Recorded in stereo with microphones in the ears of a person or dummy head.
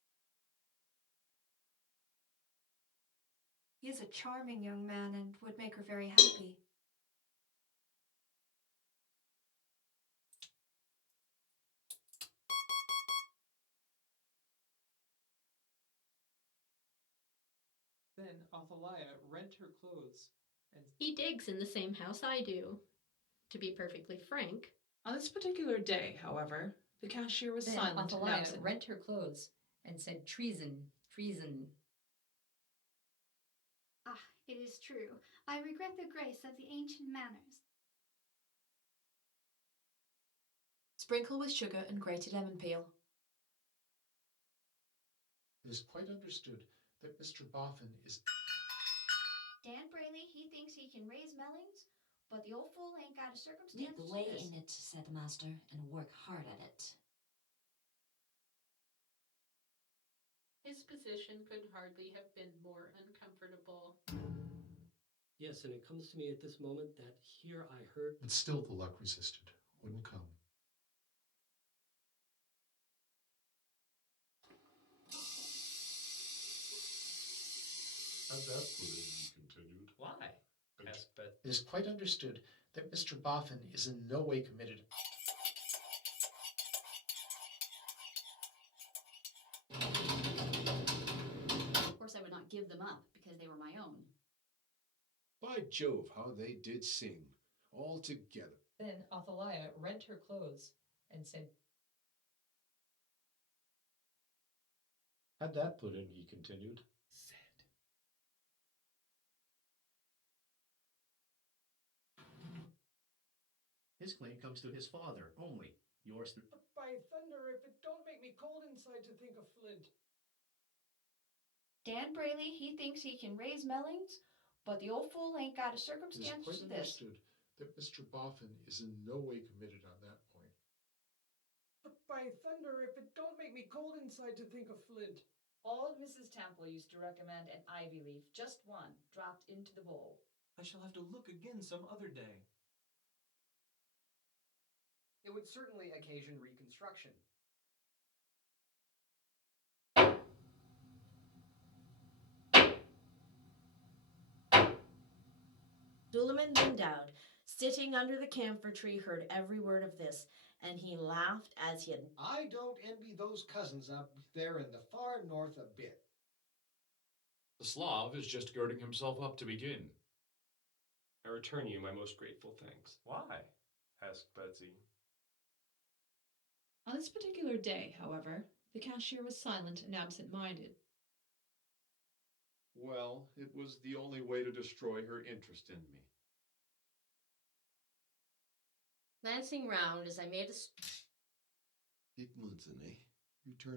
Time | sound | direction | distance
3.8 | a woman speaking | 55° right (ahead or behind) | 1.2 m
6.2 | a cowbell | 35° left (ahead or behind) | 0.7 m
10.3 | a crack | 35° right (ahead or behind) | 1.4 m
12.5 | an alarm clock | 30° left (ahead or behind) | 1.2 m
18.2 | a woman speaking | 55° right (ahead or behind) | 0.5 m
21.0 | a woman speaking | 40° left (ahead or behind) | 0.6 m
25.1 | a woman speaking | 5° left (ahead or behind) | 0.8 m
27.7 | a woman speaking | 50° right (ahead or behind) | 0.7 m
34.0 | a woman speaking | 5° right (ahead or behind) | 0.8 m
41.0 | a woman speaking | 85° right | 0.7 m
45.6 | a man speaking | 50° right (ahead or behind) | 0.8 m
48.3 | a doorbell | 20° left (ahead or behind) | 1.1 m
49.6 | a woman speaking | 85° right | 1.3 m
53.7 | a woman speaking | 35° right (ahead or behind) | 1.4 m
60.6 | a woman speaking | 70° right (ahead or behind) | 1.2 m
64.1 | a thud | 20° left (ahead or behind) | 1.0 m
65.4 | a man speaking | 65° right (ahead or behind) | 0.7 m
68.2 | a man speaking | 75° right (ahead or behind) | 1.3 m
74.4 | a running tap | 55° right (ahead or behind) | 1.4 m
78.3 | a man speaking | 75° right (ahead or behind) | 1.3 m
80.0 | a man speaking | 30° left (ahead or behind) | 0.9 m
81.4 | a man speaking | 10° right (ahead or behind) | 1.0 m
84.9 | cutlery clinking | 30° left (ahead or behind) | 0.9 m
89.7 | typing on a keyboard | 25° right (ahead or behind) | 1.1 m
92.0 | a woman speaking | 65° right (ahead or behind) | 0.8 m
95.4 | a man speaking | 45° right (ahead or behind) | 0.6 m
98.8 | a woman speaking | 35° right (ahead or behind) | 1.5 m
105.4 | a man speaking | 25° right (ahead or behind) | 0.5 m
107.1 | whispering | 40° right (ahead or behind) | 1.4 m
112.2 | a drawer | 10° right (ahead or behind) | 0.7 m
114.0 | a man speaking | 45° right (ahead or behind) | 0.6 m
116.5 | a woman speaking | 45° right (ahead or behind) | 1.4 m
121.8 | a woman speaking | 10° right (ahead or behind) | 1.1 m
126.1 | a man speaking | 65° right (ahead or behind) | 1.3 m
131.8 | a woman speaking | 45° right (ahead or behind) | 0.7 m
135.6 | a woman speaking | 35° right (ahead or behind) | 1.4 m
140.6 | a man speaking | 85° right | 0.9 m
145.2 | a man speaking | 20° right (ahead or behind) | 0.7 m
150.0 | hammering | 30° right (ahead or behind) | 1.7 m
156.1 | a woman speaking | 80° right | 0.7 m
162.2 | a man speaking | 35° right (ahead or behind) | 1.4 m
167.6 | a man speaking | 5° right (ahead or behind) | 0.9 m
171.2 | a man speaking | 45° right (ahead or behind) | 1.2 m
173.1 | a man speaking | 20° right (ahead or behind) | 0.7 m
176.9 | a woman speaking | 40° right (ahead or behind) | 0.7 m
182.8 | a man speaking | 55° right (ahead or behind) | 0.8 m
189.2 | a woman speaking | 50° right (ahead or behind) | 0.5 m
190.8 | dripping | 25° left (ahead or behind) | 0.6 m
192.2 | a man speaking | 75° right (ahead or behind) | 0.5 m